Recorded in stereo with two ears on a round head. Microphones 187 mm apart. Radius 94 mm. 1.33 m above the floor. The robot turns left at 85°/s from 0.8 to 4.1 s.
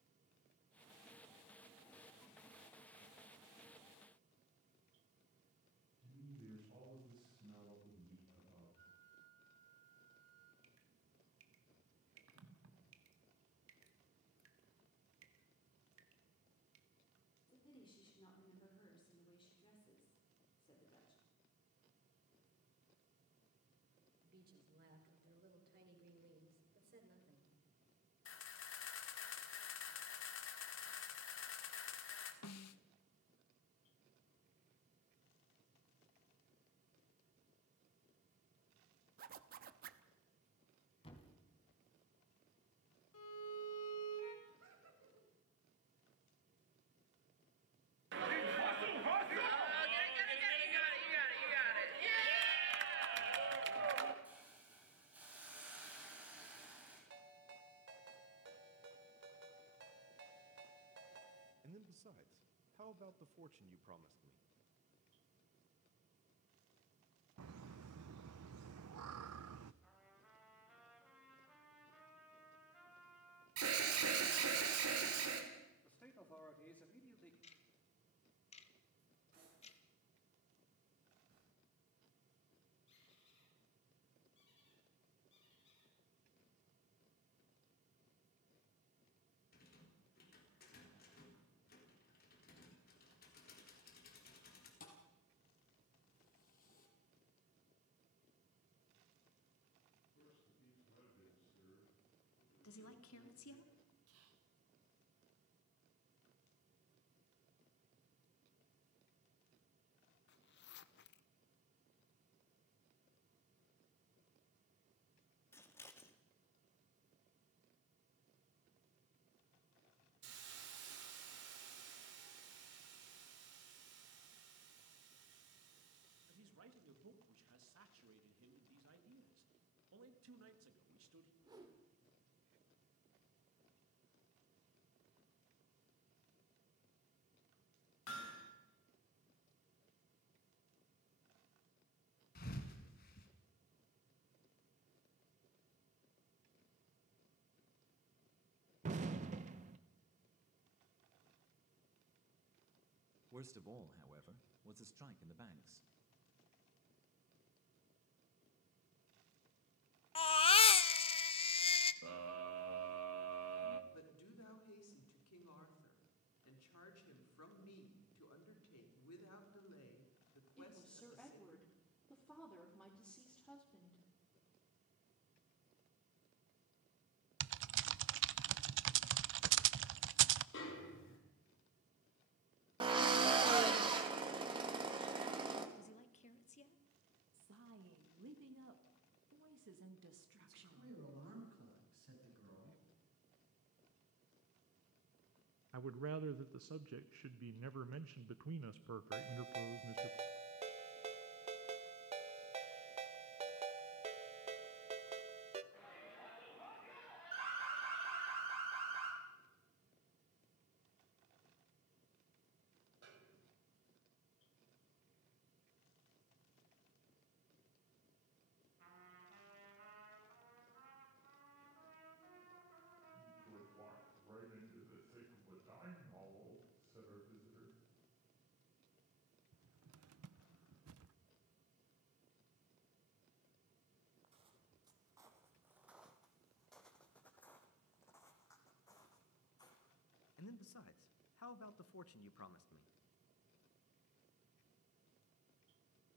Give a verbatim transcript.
And there's always the smell of the meat above. It's a pity she should not remember hers in the way she dresses, said the Dutch. Beaches laughed with their little tiny green leaves, but said nothing. And then besides, how about the fortune you promised me? The state authorities immediately... Does he like carrots yet? But he's writing a book which has saturated him with these ideas. Only two nights ago we stood here. Worst of all, however, was the strike in the banks. But do thou hasten to King Arthur, and charge him from me to undertake without delay the quest of Sir Edward, the father of my deceased husband. Leaping up, voices and destruction. It's quite an alarm clock, said the girl. I would rather that the subject should be never mentioned between us, Perker, interposed Mister right into the thick of a dime hollow, said our visitor. And then besides, how about the fortune you promised me?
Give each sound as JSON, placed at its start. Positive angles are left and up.
{"t": 6.0, "sound": "a man speaking", "side_deg": -40, "distance_m": 8.0}
{"t": 8.8, "sound": "a flute", "side_deg": -55, "distance_m": 8.0}
{"t": 10.6, "sound": "dripping", "side_deg": -70, "distance_m": 1.9}
{"t": 17.5, "sound": "a woman speaking", "side_deg": 25, "distance_m": 4.0}
{"t": 24.2, "sound": "a woman speaking", "side_deg": -45, "distance_m": 5.5}
{"t": 28.2, "sound": "a camera shutter", "side_deg": 70, "distance_m": 2.0}
{"t": 32.4, "sound": "a snare drum", "side_deg": 85, "distance_m": 0.9}
{"t": 39.2, "sound": "a zipper", "side_deg": -45, "distance_m": 1.0}
{"t": 41.0, "sound": "a thud", "side_deg": 30, "distance_m": 3.0}
{"t": 43.1, "sound": "a violin", "side_deg": 80, "distance_m": 5.5}
{"t": 44.5, "sound": "laughter", "side_deg": -70, "distance_m": 7.5}
{"t": 48.1, "sound": "a shout", "side_deg": -60, "distance_m": 2.5}
{"t": 54.2, "sound": "a hiss", "side_deg": -10, "distance_m": 6.5}
{"t": 57.1, "sound": "a ringtone", "side_deg": -60, "distance_m": 3.5}
{"t": 61.6, "sound": "a man speaking", "side_deg": -35, "distance_m": 0.9}
{"t": 67.4, "sound": "laughter", "side_deg": -80, "distance_m": 0.6}
{"t": 69.8, "sound": "a trumpet", "side_deg": -5, "distance_m": 4.5}
{"t": 73.6, "sound": "an alarm", "side_deg": -80, "distance_m": 4.0}
{"t": 75.8, "sound": "a man speaking", "side_deg": 10, "distance_m": 4.0}
{"t": 77.4, "sound": "ticking", "side_deg": 30, "distance_m": 1.5}
{"t": 79.0, "sound": "cutlery clinking", "side_deg": -45, "distance_m": 8.0}
{"t": 82.9, "sound": "a squeak", "side_deg": 60, "distance_m": 7.5}
{"t": 89.5, "sound": "a rattle", "side_deg": 45, "distance_m": 4.0}
{"t": 94.8, "sound": "a thud", "side_deg": 45, "distance_m": 3.5}
{"t": 100.1, "sound": "a man speaking", "side_deg": 50, "distance_m": 8.0}
{"t": 102.6, "sound": "a woman speaking", "side_deg": 75, "distance_m": 2.5}
{"t": 104.1, "sound": "whispering", "side_deg": -80, "distance_m": 2.0}
{"t": 110.3, "sound": "a zipper", "side_deg": 55, "distance_m": 0.8}
{"t": 115.5, "sound": "scissors", "side_deg": 15, "distance_m": 1.7}
{"t": 120.2, "sound": "a hiss", "side_deg": -60, "distance_m": 3.5}
{"t": 126.3, "sound": "a man speaking", "side_deg": -70, "distance_m": 2.0}
{"t": 131.4, "sound": "a whoosh", "side_deg": -20, "distance_m": 2.5}
{"t": 138.1, "sound": "hammering", "side_deg": 70, "distance_m": 5.0}
{"t": 142.3, "sound": "a thud", "side_deg": 45, "distance_m": 2.0}
{"t": 148.8, "sound": "an explosion", "side_deg": -35, "distance_m": 0.8}
{"t": 153.3, "sound": "a man speaking", "side_deg": -15, "distance_m": 1.0}
{"t": 160.2, "sound": "a baby crying", "side_deg": 25, "distance_m": 0.6}
{"t": 162.0, "sound": "a scream", "side_deg": -80, "distance_m": 2.0}
{"t": 163.9, "sound": "a woman speaking", "side_deg": 85, "distance_m": 4.0}
{"t": 170.6, "sound": "a woman speaking", "side_deg": 5, "distance_m": 3.0}
{"t": 177.4, "sound": "typing on a keyboard", "side_deg": -60, "distance_m": 0.5}
{"t": 180.5, "sound": "a snare drum", "side_deg": 60, "distance_m": 4.0}
{"t": 182.8, "sound": "a drill", "side_deg": -25, "distance_m": 2.5}
{"t": 185.8, "sound": "a woman speaking", "side_deg": 35, "distance_m": 1.4}
{"t": 187.3, "sound": "a woman speaking", "side_deg": -60, "distance_m": 1.9}
{"t": 190.4, "sound": "a man speaking", "side_deg": -75, "distance_m": 10.0}
{"t": 195.7, "sound": "a man speaking", "side_deg": -75, "distance_m": 0.8}
{"t": 199.1, "sound": "a ringtone", "side_deg": -30, "distance_m": 1.0}
{"t": 205.7, "sound": "a shout", "side_deg": 10, "distance_m": 8.0}
{"t": 207.3, "sound": "an alarm", "side_deg": -30, "distance_m": 5.0}
{"t": 213.0, "sound": "a snare drum", "side_deg": -60, "distance_m": 2.0}
{"t": 218.8, "sound": "a trumpet", "side_deg": -50, "distance_m": 8.5}
{"t": 223.1, "sound": "a man speaking", "side_deg": -20, "distance_m": 8.0}
{"t": 229.5, "sound": "a cupboard door", "side_deg": -80, "distance_m": 0.7}
{"t": 234.2, "sound": "footsteps", "side_deg": -30, "distance_m": 1.7}
{"t": 240.4, "sound": "a man speaking", "side_deg": 75, "distance_m": 1.0}